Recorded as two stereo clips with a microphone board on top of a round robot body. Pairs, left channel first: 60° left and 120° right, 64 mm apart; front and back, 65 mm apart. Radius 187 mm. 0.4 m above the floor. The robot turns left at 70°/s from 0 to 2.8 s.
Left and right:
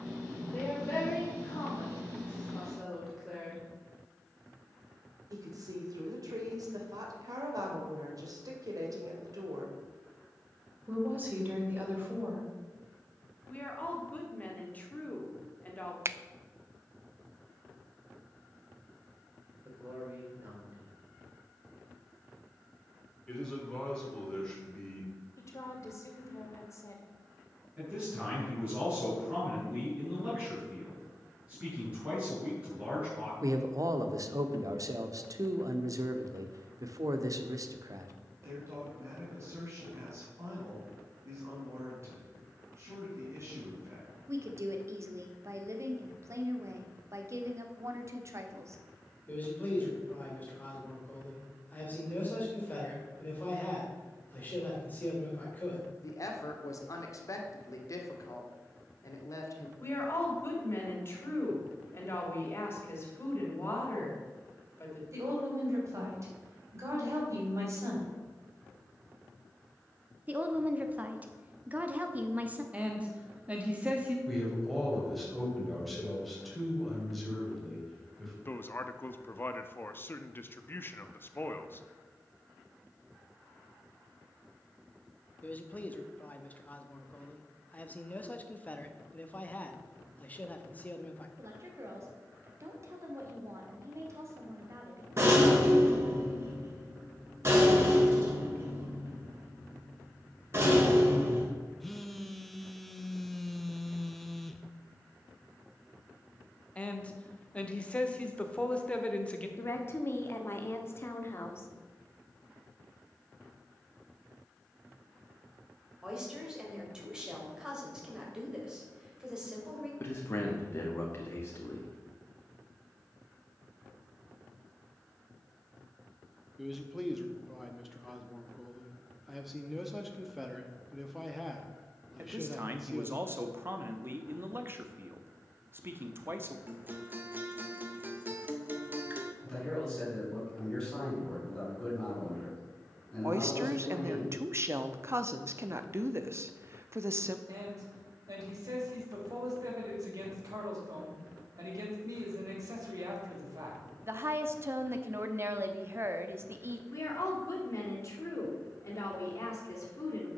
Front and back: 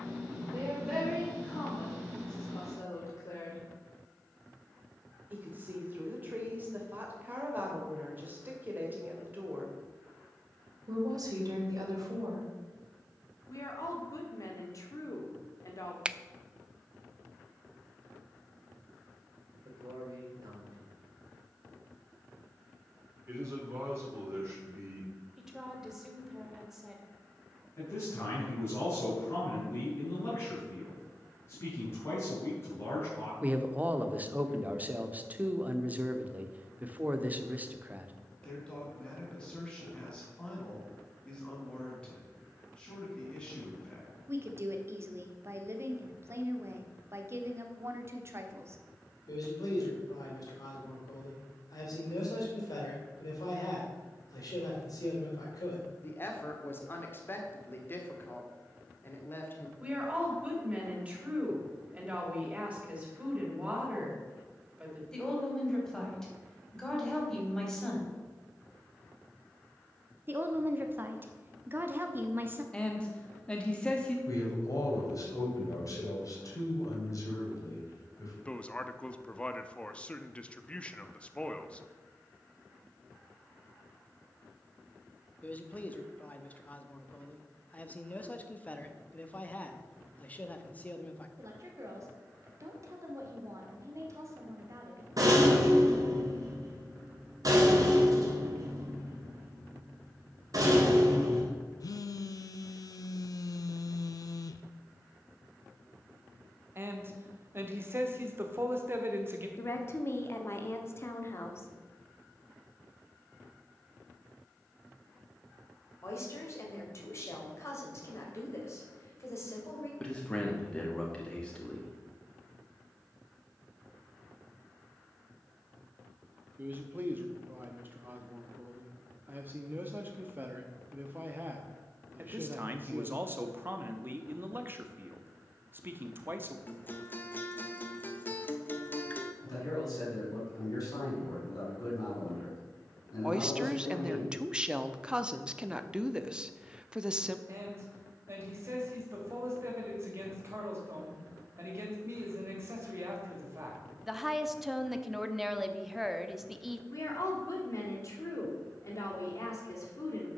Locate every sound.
0.5 s a woman speaking: 125° left, 2.5 m; by 3.6 s 30° right, 2.5 m
5.3 s a woman speaking: 125° right, 3 m
10.9 s a woman speaking: 175° right, 3 m
13.5 s a woman speaking: straight ahead, 2 m
16.1 s a finger snap: 115° right, 0.6 m
19.6 s a man speaking: 170° right, 4 m
23.3 s a man speaking: 135° left, 3 m
25.4 s a woman speaking: 95° left, 2.5 m
27.8 s a man speaking: 50° right, 5 m
33.4 s a man speaking: 120° right, 1.2 m
38.4 s a man speaking: 75° right, 4.5 m
44.3 s a woman speaking: 145° right, 1.7 m
49.3 s a man speaking: straight ahead, 3.5 m
56.0 s a woman speaking: 50° left, 1.9 m
59.8 s a woman speaking: 110° left, 3.5 m
65.1 s a woman speaking: 80° right, 3.5 m
70.3 s a woman speaking: 160° right, 1.5 m
72.7 s a man speaking: 65° right, 1.5 m
74.3 s a man speaking: 30° right, 3.5 m
78.5 s a man speaking: 55° left, 1.0 m
85.4 s a man speaking: 30° left, 1.3 m
91.4 s a woman speaking: 155° right, 2.5 m
95.2 s a rattle: 165° right, 3.5 m
101.8 s a phone buzzing: 30° right, 0.5 m
106.8 s a man speaking: 130° left, 1.6 m
109.6 s a woman speaking: 30° left, 1.8 m
116.0 s a woman speaking: 40° right, 3.5 m
120.0 s a man speaking: 65° left, 1.7 m
126.6 s a man speaking: 155° left, 1.1 m
132.2 s a man speaking: 145° right, 1.3 m
136.7 s a guitar: 60° right, 1.0 m
139.4 s a man speaking: 20° right, 5.5 m
143.2 s a woman speaking: 110° right, 0.9 m
147.5 s a man speaking: 135° right, 3.5 m
154.1 s a woman speaking: 95° right, 1.2 m
156.9 s a woman speaking: 25° left, 2.5 m